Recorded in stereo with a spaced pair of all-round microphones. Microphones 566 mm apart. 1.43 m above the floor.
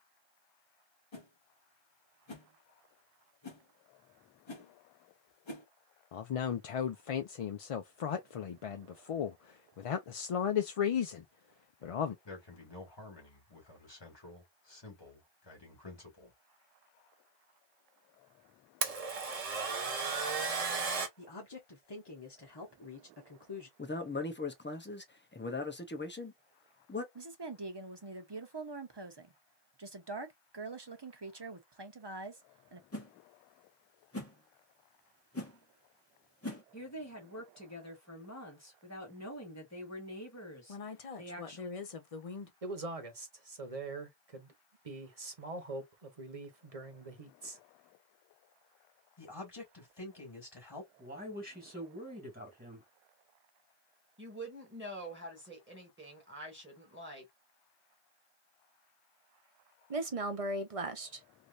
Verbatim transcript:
I've known Toad fancy himself frightfully bad before, without the slightest reason, but I've... There can be no harmony without a central, simple, guiding principle. The object of thinking is to help reach a conclusion. Without money for his classes, and without a situation? What? Missus Van Degen was neither beautiful nor imposing. Just a dark, girlish-looking creature with plaintive eyes and a... Here they had worked together for months without knowing that they were neighbors. When I touch they what actually... there is of the winged... It was August, so there could be small hope of relief during the heats. The object of thinking is to help. Why was she so worried about him? You wouldn't know how to say anything I shouldn't like. Miss Melbury blushed.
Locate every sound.
1.1 s a whoosh: 50° left (ahead or behind), 1.2 m
6.1 s a man speaking: 65° left (ahead or behind), 0.5 m
12.2 s a man speaking: 45° left (ahead or behind), 1.8 m
18.8 s a blender: 80° right, 0.8 m
21.2 s a man speaking: 40° left (ahead or behind), 1.2 m
23.8 s a man speaking: 20° left (ahead or behind), 0.7 m
27.1 s a woman speaking: 45° right (ahead or behind), 0.8 m
32.9 s a whoosh: 25° left (ahead or behind), 1.3 m
36.7 s a woman speaking: 25° left (ahead or behind), 1.8 m
40.7 s a woman speaking: 70° left (ahead or behind), 0.9 m
42.6 s a man speaking: 75° right (ahead or behind), 1.1 m
49.2 s a man speaking: 45° left (ahead or behind), 1.9 m
51.0 s a woman speaking: 15° right (ahead or behind), 2 m
54.2 s a woman speaking: 20° right (ahead or behind), 2 m
59.9 s a woman speaking: 70° right (ahead or behind), 0.9 m